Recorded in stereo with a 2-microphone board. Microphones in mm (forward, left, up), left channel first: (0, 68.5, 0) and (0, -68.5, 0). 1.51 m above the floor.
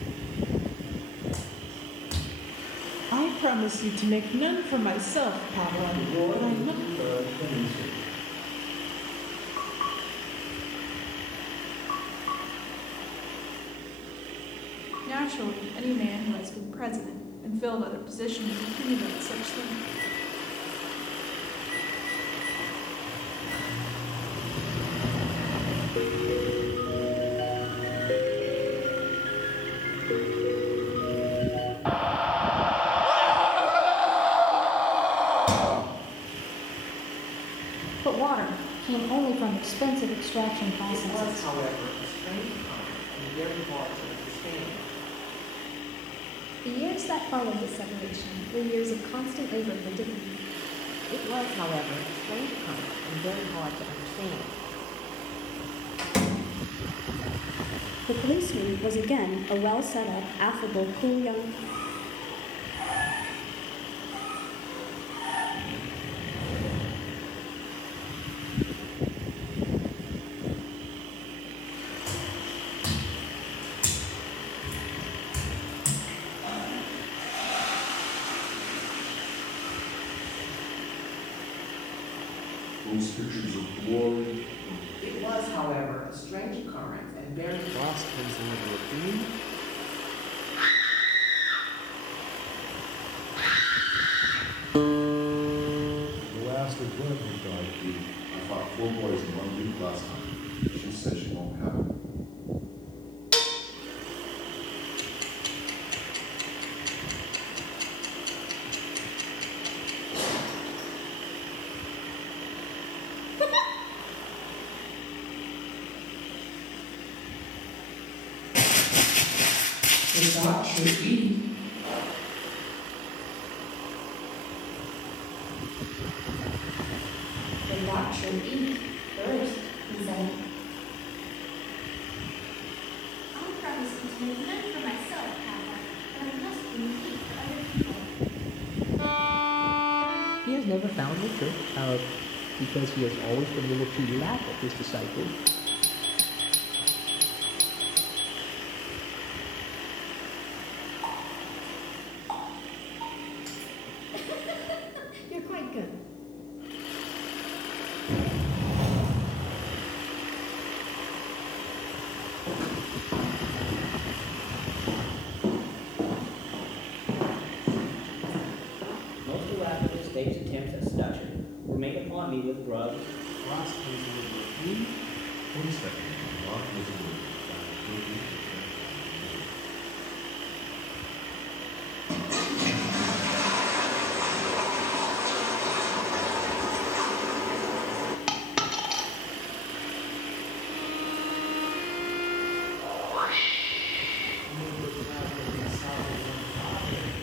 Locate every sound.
1.3 s footsteps: 20° right (ahead or behind), 2.5 m
3.1 s a woman speaking: 55° right (ahead or behind), 0.8 m
5.7 s a man speaking: 70° right (ahead or behind), 3 m
9.6 s knocking: 60° left (ahead or behind), 0.9 m
15.1 s a woman speaking: 5° right (ahead or behind), 1.4 m
19.9 s a microwave: 25° right (ahead or behind), 2.5 m
26.0 s a piano: 60° left (ahead or behind), 0.6 m
31.9 s a scream: 10° right (ahead or behind), 0.9 m
35.5 s a thud: 10° right (ahead or behind), 5.5 m
38.0 s a woman speaking: 30° left (ahead or behind), 0.8 m
40.9 s a woman speaking: 20° left (ahead or behind), 3 m
46.6 s a woman speaking: 20° left (ahead or behind), 1.3 m
51.1 s a woman speaking: 5° right (ahead or behind), 0.7 m
56.0 s a door slam: 5° right (ahead or behind), 2 m
58.1 s a woman speaking: 65° left (ahead or behind), 0.6 m
61.6 s a squeak: 25° left (ahead or behind), 4 m
65.5 s a whoosh: 45° left (ahead or behind), 1.2 m
72.1 s footsteps: 20° left (ahead or behind), 4 m; by 76.2 s centre (ahead or behind), 5.5 m
76.4 s a toilet flushing: 55° left (ahead or behind), 4 m
82.8 s a man speaking: 20° left (ahead or behind), 3.5 m
85.0 s a woman speaking: 30° left (ahead or behind), 3 m
87.7 s a man speaking: 65° right (ahead or behind), 0.7 m
90.6 s a scream: 15° left (ahead or behind), 1.8 m
94.8 s a guitar: 40° right (ahead or behind), 0.6 m
96.2 s a man speaking: 30° right (ahead or behind), 0.9 m
97.8 s a man speaking: 15° right (ahead or behind), 3.5 m
103.3 s dishes clattering: 10° left (ahead or behind), 1.0 m
105.0 s ticking: 30° right (ahead or behind), 0.7 m
110.1 s a gunshot: 45° left (ahead or behind), 3.5 m
113.4 s a giggle: 55° left (ahead or behind), 0.9 m
118.5 s crumpling: 65° left (ahead or behind), 0.7 m
120.1 s a woman speaking: 70° right (ahead or behind), 4 m
121.8 s a pop: 50° right (ahead or behind), 3 m
127.7 s a woman speaking: 5° right (ahead or behind), 5 m
133.3 s a woman speaking: centre (ahead or behind), 5 m
139.0 s a violin: 30° right (ahead or behind), 1.6 m
140.5 s a man speaking: 25° left (ahead or behind), 0.5 m
145.5 s a doorbell: 85° right, 0.6 m
151.0 s a running tap: 5° left (ahead or behind), 3.5 m
153.9 s a giggle: 65° left (ahead or behind), 1.2 m
158.1 s a whoosh: 55° right (ahead or behind), 0.7 m
162.5 s footsteps: 20° right (ahead or behind), 3.5 m; by 169.0 s 10° right (ahead or behind), 2 m
169.2 s a man speaking: 55° right (ahead or behind), 1.9 m
173.4 s a man speaking: 75° left (ahead or behind), 1.2 m
175.5 s a man speaking: 10° right (ahead or behind), 1.4 m
182.1 s a toilet flushing: 20° right (ahead or behind), 0.7 m
188.3 s a dropped coin: 5° right (ahead or behind), 1.0 m
190.7 s a violin: 50° right (ahead or behind), 1.9 m
192.8 s a whoosh: 20° right (ahead or behind), 3.5 m
194.5 s a woman speaking: 15° left (ahead or behind), 3.5 m